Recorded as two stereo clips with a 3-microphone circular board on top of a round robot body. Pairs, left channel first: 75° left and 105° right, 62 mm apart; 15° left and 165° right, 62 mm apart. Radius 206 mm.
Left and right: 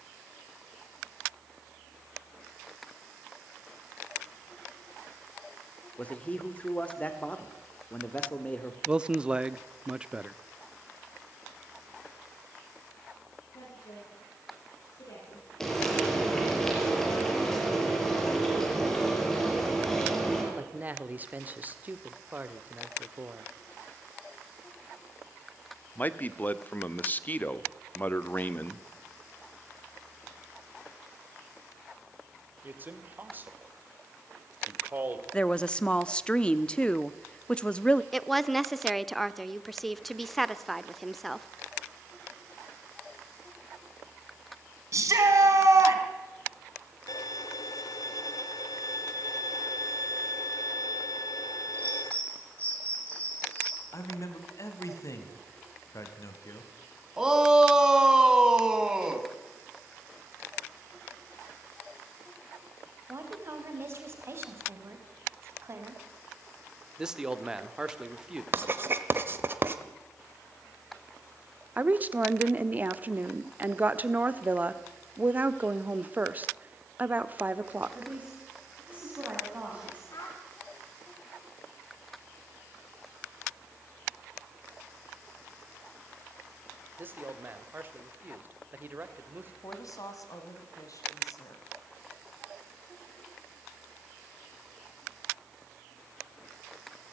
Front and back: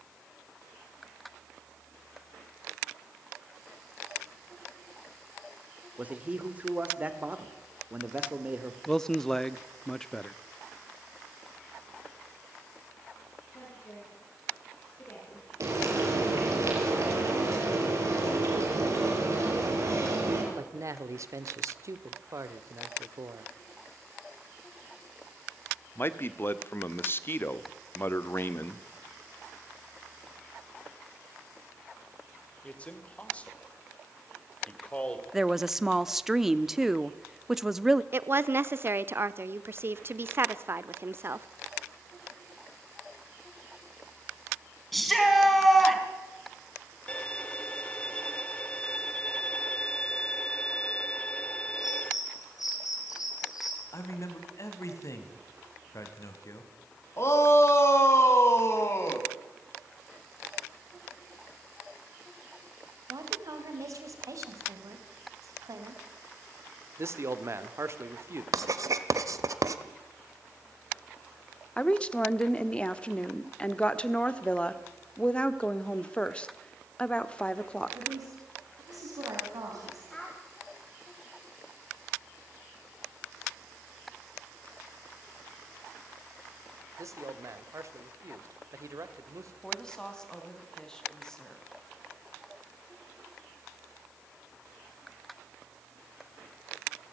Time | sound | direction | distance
6.0 | a man speaking | 135° left | 2 m
8.9 | a man speaking | 55° right | 0.9 m
13.5 | a woman speaking | 65° left | 8.5 m
15.6 | frying | 160° left | 6.5 m
20.5 | a man speaking | 160° right | 1.6 m
25.9 | a man speaking | 35° left | 1.4 m
32.6 | a man speaking | 50° right | 2.5 m
35.3 | a woman speaking | 120° left | 1.1 m
38.1 | a woman speaking | 160° left | 1.2 m
44.9 | a shout | 75° right | 4 m
47.1 | a violin | 85° left | 0.9 m
51.7 | a bird | 10° left | 4 m
53.9 | a man speaking | 45° left | 3 m
57.2 | a shout | 25° right | 3.5 m
63.1 | a woman speaking | 145° right | 4 m
67.0 | a man speaking | straight behind | 1.9 m
68.5 | writing | 150° right | 1.5 m
71.8 | a woman speaking | 50° right | 1.4 m
77.9 | a woman speaking | 170° right | 4.5 m
80.1 | a child speaking | 90° left | 2 m
87.0 | a man speaking | 155° right | 2 m
89.6 | a woman speaking | 95° left | 3.5 m